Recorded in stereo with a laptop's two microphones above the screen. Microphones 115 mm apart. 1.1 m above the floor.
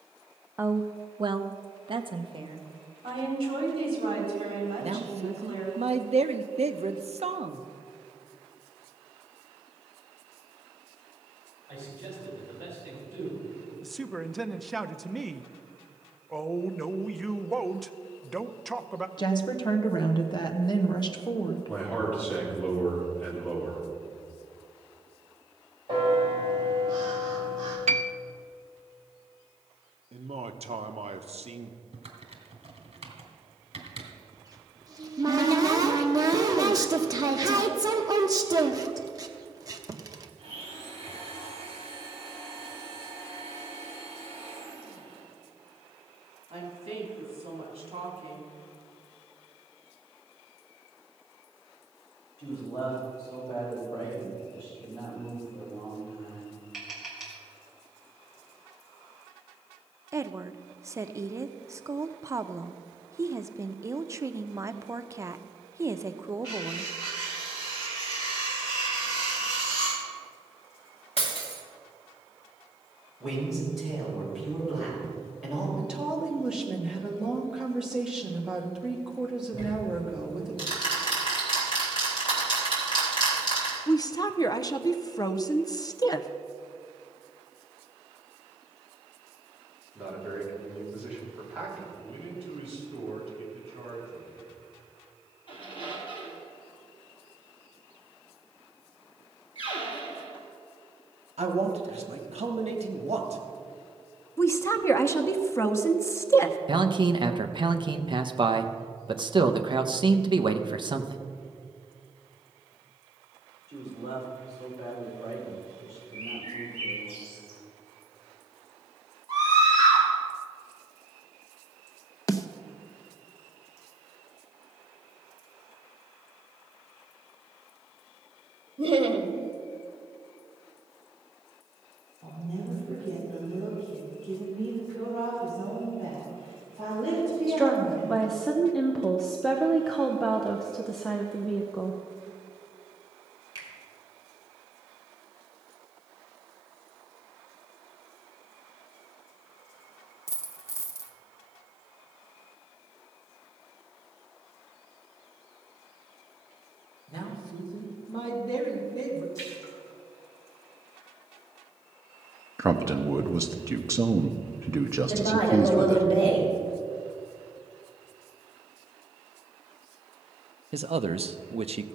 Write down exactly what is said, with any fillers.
Oh, well, that's unfair. I enjoyed these rides very much. Now for my very favorite song. I suggested that the best thing to do. The superintendent shouted to me. Oh, no, you won't. Don't talk about... Jasper turned around at that and then rushed forward. My heart sank lower and lower. In my time, I have seen... Bleistift halten. Heizung und Stift. I'm faint with so much talking. She was left so badly frightened that she could not move for a long time. Edward, said Edith, scold Pablo. He has been ill-treating my poor cat. He is a cruel boy. Wings and tail were pure black, and all the tall Englishmen had a long conversation about three quarters of an hour ago with a... We stop here, I shall be frozen stiff. Not a very convenient position for packing. We went into his store to get the charge. I want this, my culminating what? We stop here, I shall be frozen stiff. Palanquin after palanquin passed by, but still the crowd seemed to be waiting for something. She was left so badly frightened that she could not move very long. I'll never forget the little kid giving me the coat off his own back. If I live to be Struck by a sudden impulse, Beverly called Baldos to the side of the vehicle. Now, Susan, my very favorite. Trumpeton Wood was the Duke's own, to do justice he pleased with it. His others, which he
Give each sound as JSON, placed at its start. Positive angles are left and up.
{"t": 0.6, "sound": "a woman speaking", "side_deg": -20, "distance_m": 0.6}
{"t": 3.0, "sound": "a woman speaking", "side_deg": -50, "distance_m": 3.5}
{"t": 4.8, "sound": "a man speaking", "side_deg": -65, "distance_m": 0.7}
{"t": 11.7, "sound": "a man speaking", "side_deg": -25, "distance_m": 3.5}
{"t": 13.8, "sound": "a woman speaking", "side_deg": 0, "distance_m": 0.6}
{"t": 19.2, "sound": "a woman speaking", "side_deg": 40, "distance_m": 0.8}
{"t": 21.7, "sound": "a man speaking", "side_deg": 15, "distance_m": 3.0}
{"t": 25.9, "sound": "a bell", "side_deg": -40, "distance_m": 2.0}
{"t": 27.9, "sound": "a piano", "side_deg": -80, "distance_m": 0.5}
{"t": 30.1, "sound": "a man speaking", "side_deg": -65, "distance_m": 0.8}
{"t": 31.9, "sound": "typing on a keyboard", "side_deg": -65, "distance_m": 1.6}
{"t": 34.3, "sound": "a cupboard door", "side_deg": -30, "distance_m": 0.7}
{"t": 40.4, "sound": "a blender", "side_deg": -50, "distance_m": 3.5}
{"t": 46.5, "sound": "a woman speaking", "side_deg": -55, "distance_m": 3.0}
{"t": 52.4, "sound": "a man speaking", "side_deg": 35, "distance_m": 5.0}
{"t": 56.7, "sound": "tapping", "side_deg": -5, "distance_m": 2.0}
{"t": 60.1, "sound": "a woman speaking", "side_deg": -25, "distance_m": 0.7}
{"t": 66.4, "sound": "cutlery clinking", "side_deg": 35, "distance_m": 3.0}
{"t": 71.2, "sound": "breaking glass", "side_deg": 55, "distance_m": 1.8}
{"t": 73.2, "sound": "a man speaking", "side_deg": -5, "distance_m": 5.0}
{"t": 75.8, "sound": "a woman speaking", "side_deg": -5, "distance_m": 1.6}
{"t": 79.5, "sound": "ticking", "side_deg": 45, "distance_m": 3.5}
{"t": 83.9, "sound": "a woman speaking", "side_deg": 35, "distance_m": 0.5}
{"t": 90.0, "sound": "a man speaking", "side_deg": -10, "distance_m": 2.5}
{"t": 92.0, "sound": "a man speaking", "side_deg": -50, "distance_m": 3.5}
{"t": 95.5, "sound": "a squeak", "side_deg": 45, "distance_m": 3.0}
{"t": 101.4, "sound": "a man speaking", "side_deg": -65, "distance_m": 1.6}
{"t": 104.4, "sound": "a woman speaking", "side_deg": 25, "distance_m": 1.0}
{"t": 106.7, "sound": "a man speaking", "side_deg": -45, "distance_m": 0.6}
{"t": 113.7, "sound": "a man speaking", "side_deg": -35, "distance_m": 4.0}
{"t": 116.1, "sound": "a bird", "side_deg": -55, "distance_m": 3.0}
{"t": 119.3, "sound": "a scream", "side_deg": -35, "distance_m": 1.9}
{"t": 122.3, "sound": "a snare drum", "side_deg": 30, "distance_m": 0.7}
{"t": 128.8, "sound": "laughter", "side_deg": -50, "distance_m": 1.1}
{"t": 132.2, "sound": "a woman speaking", "side_deg": 10, "distance_m": 3.5}
{"t": 137.5, "sound": "a woman speaking", "side_deg": 0, "distance_m": 0.6}
{"t": 143.6, "sound": "a finger snap", "side_deg": -35, "distance_m": 2.5}
{"t": 150.3, "sound": "a dropped coin", "side_deg": 25, "distance_m": 0.8}
{"t": 157.1, "sound": "a man speaking", "side_deg": 35, "distance_m": 2.0}
{"t": 159.3, "sound": "a splash", "side_deg": 30, "distance_m": 3.0}
{"t": 162.6, "sound": "a man speaking", "side_deg": -25, "distance_m": 0.7}
{"t": 165.1, "sound": "a woman speaking", "side_deg": 45, "distance_m": 3.5}
{"t": 170.7, "sound": "a man speaking", "side_deg": -65, "distance_m": 0.5}